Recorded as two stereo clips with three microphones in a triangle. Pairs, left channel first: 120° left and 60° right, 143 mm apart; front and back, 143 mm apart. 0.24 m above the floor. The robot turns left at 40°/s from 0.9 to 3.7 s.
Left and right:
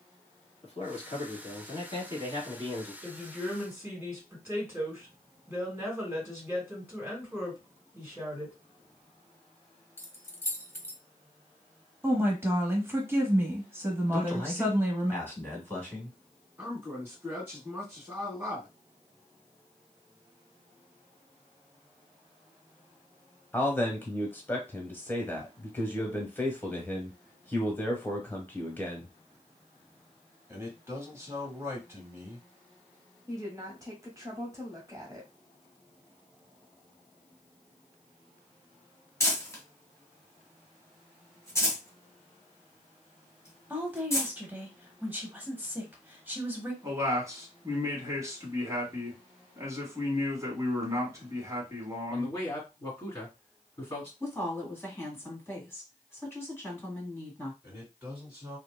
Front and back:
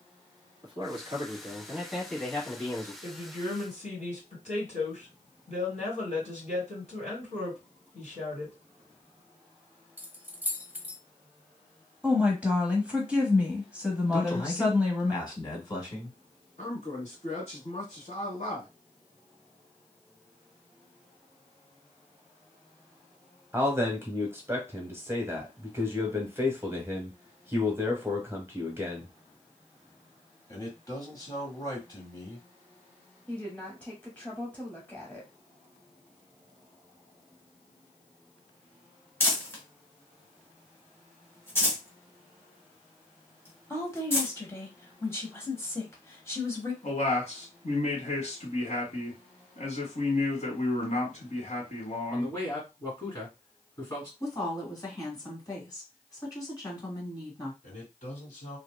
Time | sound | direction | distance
0.6 | a man speaking | 135° left | 1.5 m
3.0 | a woman speaking | 40° left | 2.5 m
10.0 | keys jangling | 135° left | 0.6 m
12.0 | a woman speaking | 110° right | 1.1 m
14.1 | a man speaking | 50° left | 1.5 m
16.6 | a man speaking | 10° left | 1.6 m
23.5 | a man speaking | 160° left | 1.1 m
30.5 | a man speaking | 15° right | 1.4 m
33.3 | a woman speaking | 65° right | 1.4 m
39.2 | crumpling | 65° left | 1.4 m
43.7 | a woman speaking | 15° right | 1.0 m
46.8 | a man speaking | straight ahead | 1.5 m
52.1 | a man speaking | 60° left | 1.9 m
54.2 | a woman speaking | 50° left | 1.8 m
57.6 | a man speaking | 20° left | 2 m